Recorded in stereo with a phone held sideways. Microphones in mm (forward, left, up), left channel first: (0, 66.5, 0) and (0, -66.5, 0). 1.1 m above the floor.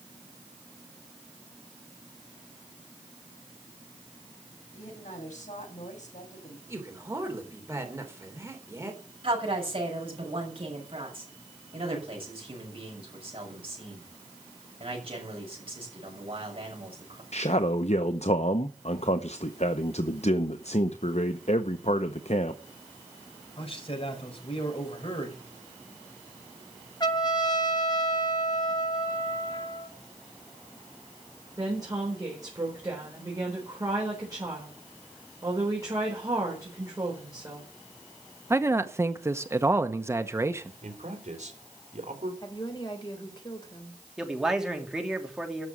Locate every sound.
4.7 s a woman speaking: 70° left (ahead or behind), 6 m
6.7 s a man speaking: 20° right (ahead or behind), 3.5 m
9.2 s a woman speaking: 45° right (ahead or behind), 7 m
11.7 s a man speaking: 45° right (ahead or behind), 7 m
17.3 s a man speaking: 55° left (ahead or behind), 0.7 m
23.6 s a man speaking: 50° left (ahead or behind), 4.5 m
27.0 s a trumpet: 35° left (ahead or behind), 1.7 m
31.6 s a woman speaking: 25° right (ahead or behind), 4.5 m
38.5 s a man speaking: 20° right (ahead or behind), 1.0 m
40.8 s a man speaking: 60° right (ahead or behind), 4 m
42.4 s a woman speaking: 35° left (ahead or behind), 4 m
44.2 s a man speaking: 5° right (ahead or behind), 3 m